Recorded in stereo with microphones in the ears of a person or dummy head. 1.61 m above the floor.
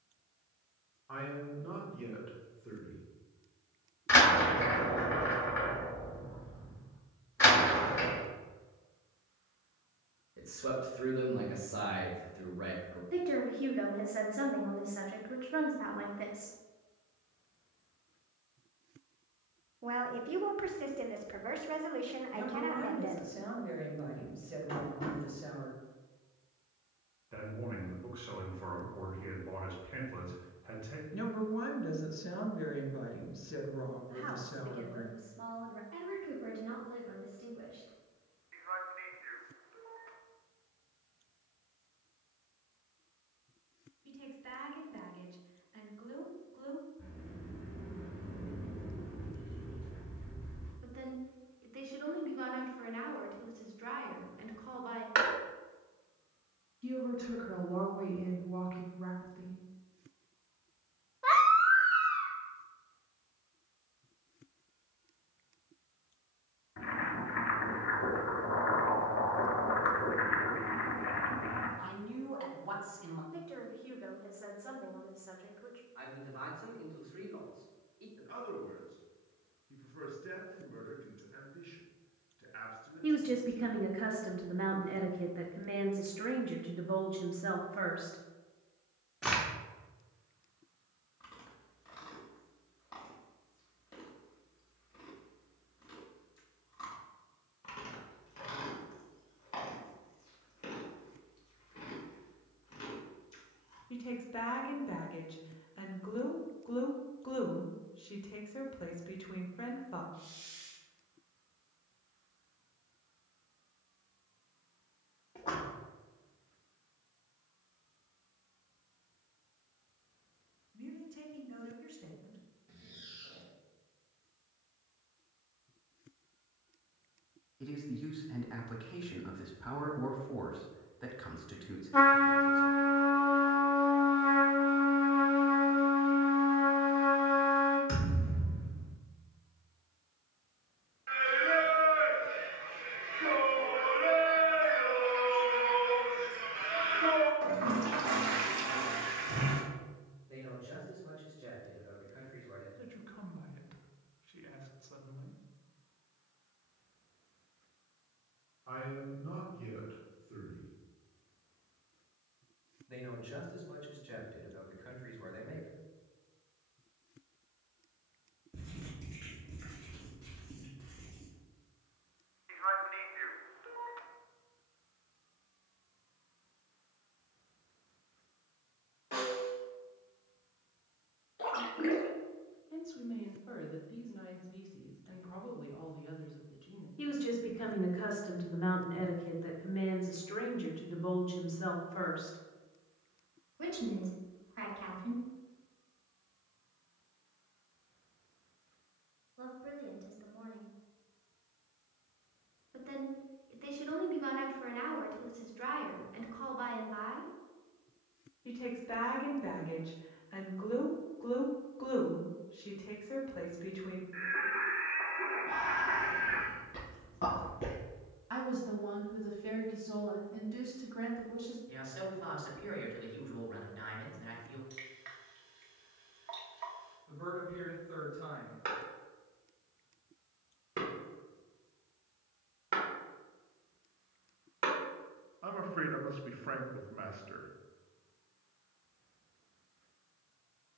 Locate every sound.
1.1 s a man speaking: centre (ahead or behind), 1.5 m
4.1 s a door slam: 15° left (ahead or behind), 0.7 m
10.4 s a man speaking: 70° right (ahead or behind), 0.5 m
13.1 s a woman speaking: 50° right (ahead or behind), 0.7 m
19.8 s a woman speaking: 30° right (ahead or behind), 0.5 m
22.3 s a woman speaking: 10° right (ahead or behind), 1.7 m
24.7 s tapping: 30° left (ahead or behind), 1.3 m
27.3 s a man speaking: 20° right (ahead or behind), 1.4 m
31.1 s a woman speaking: 75° left (ahead or behind), 0.7 m
34.1 s a woman speaking: 40° right (ahead or behind), 0.7 m
35.9 s a woman speaking: 30° right (ahead or behind), 1.4 m
38.5 s a man speaking: 55° right (ahead or behind), 0.6 m
44.0 s a woman speaking: 55° right (ahead or behind), 0.9 m
47.0 s a sliding door: 15° left (ahead or behind), 1.4 m
50.8 s a woman speaking: 55° right (ahead or behind), 0.8 m
55.1 s a clap: 75° right (ahead or behind), 0.9 m
56.8 s a woman speaking: 75° right (ahead or behind), 1.7 m
61.2 s a baby crying: centre (ahead or behind), 0.6 m
66.8 s boiling: 70° left (ahead or behind), 0.5 m
71.8 s a man speaking: 30° right (ahead or behind), 1.6 m
73.3 s a woman speaking: 10° right (ahead or behind), 1.3 m
76.0 s a man speaking: 60° right (ahead or behind), 1.0 m
78.2 s a man speaking: 75° right (ahead or behind), 1.1 m
83.0 s a woman speaking: 40° right (ahead or behind), 0.5 m
89.2 s a crack: centre (ahead or behind), 0.7 m
91.2 s chewing: 25° left (ahead or behind), 0.8 m
97.6 s chewing: 30° left (ahead or behind), 1.1 m
103.9 s a woman speaking: 25° left (ahead or behind), 0.6 m
110.1 s a hiss: 30° right (ahead or behind), 0.5 m
115.3 s a splash: 20° left (ahead or behind), 0.6 m
120.7 s a man speaking: 60° right (ahead or behind), 1.2 m
122.7 s a squeak: 20° right (ahead or behind), 1.2 m
127.6 s a man speaking: 5° right (ahead or behind), 0.8 m
131.9 s a trumpet: 15° left (ahead or behind), 1.0 m
137.9 s a thud: 25° left (ahead or behind), 1.1 m
141.1 s singing: 50° right (ahead or behind), 0.7 m
147.4 s a toilet flushing: 65° right (ahead or behind), 0.8 m
150.3 s a man speaking: 20° right (ahead or behind), 1.4 m
152.7 s a woman speaking: 70° right (ahead or behind), 0.6 m
158.7 s a man speaking: 55° right (ahead or behind), 1.1 m
162.9 s a man speaking: 5° right (ahead or behind), 1.7 m
168.5 s writing: 20° right (ahead or behind), 1.1 m
172.5 s a man speaking: 85° right, 0.6 m
179.1 s a snare drum: 40° left (ahead or behind), 1.9 m
181.4 s a splash: 60° left (ahead or behind), 0.8 m
182.7 s a woman speaking: 20° left (ahead or behind), 1.4 m
187.0 s a woman speaking: 35° left (ahead or behind), 1.0 m
193.6 s a woman speaking: 75° right (ahead or behind), 1.7 m
199.4 s a woman speaking: 75° right (ahead or behind), 1.1 m
202.7 s a woman speaking: 55° right (ahead or behind), 0.9 m
208.4 s a woman speaking: 20° left (ahead or behind), 1.2 m
214.1 s singing: 10° right (ahead or behind), 1.2 m
215.5 s whispering: 35° left (ahead or behind), 1.8 m
218.3 s a woman speaking: 15° right (ahead or behind), 1.6 m
221.7 s a man speaking: 75° right (ahead or behind), 1.8 m
224.7 s dripping: 50° right (ahead or behind), 0.7 m
227.1 s a man speaking: 60° right (ahead or behind), 1.4 m
228.7 s a clap: 35° right (ahead or behind), 1.3 m
235.4 s a man speaking: 45° right (ahead or behind), 0.5 m